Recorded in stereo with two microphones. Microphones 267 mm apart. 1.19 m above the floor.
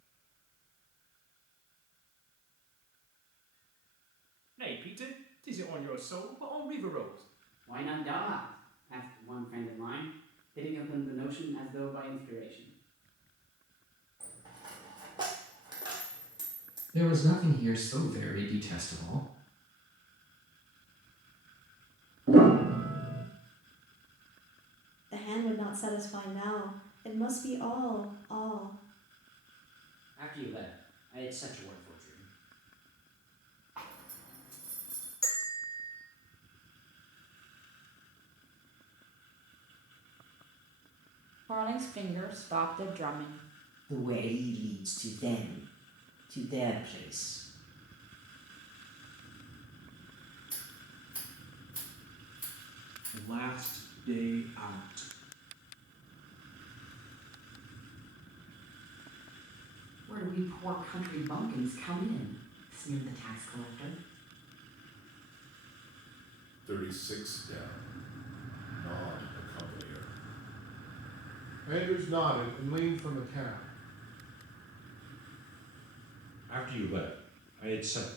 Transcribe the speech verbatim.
Hey Peter, tis it on your soul, but on River Road? Why not Dalhat? Asked one friend of mine, hitting upon the notion as though by inspiration. There was nothing here so very detestable. The hand would not satisfy now. It must be all, all. After you left, I had such a wonderful dream. Harling's fingers stopped their drumming. The way leads to them, to their place. The last day out. Where do we poor country bumpkins come in? Sneered the tax collector. Thirty-six down. Nod accompanier. Andrews nodded and leaned from the cab. After you left, I had such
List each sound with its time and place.
4.6 s a man speaking: 80° right, 0.5 m
7.7 s a man speaking: 40° right (ahead or behind), 1.0 m
14.2 s a dropped coin: 15° right (ahead or behind), 0.7 m
16.9 s a man speaking: 60° right (ahead or behind), 2 m
22.3 s a piano: 55° right (ahead or behind), 0.7 m
25.1 s a woman speaking: 25° left (ahead or behind), 0.6 m
30.2 s a man speaking: 10° right (ahead or behind), 1.1 m
33.8 s a zipper: 5° right (ahead or behind), 1.0 m
35.2 s a bell: 80° left, 0.6 m
41.5 s a woman speaking: 25° right (ahead or behind), 0.5 m
43.9 s a man speaking: 15° right (ahead or behind), 1.0 m
50.5 s scissors: 30° left (ahead or behind), 1.9 m
53.1 s a man speaking: 80° right, 0.7 m
60.1 s a woman speaking: 35° right (ahead or behind), 1.4 m
66.7 s a man speaking: 10° left (ahead or behind), 1.3 m
71.7 s a man speaking: 55° right (ahead or behind), 1.5 m
76.5 s a man speaking: 30° right (ahead or behind), 1.0 m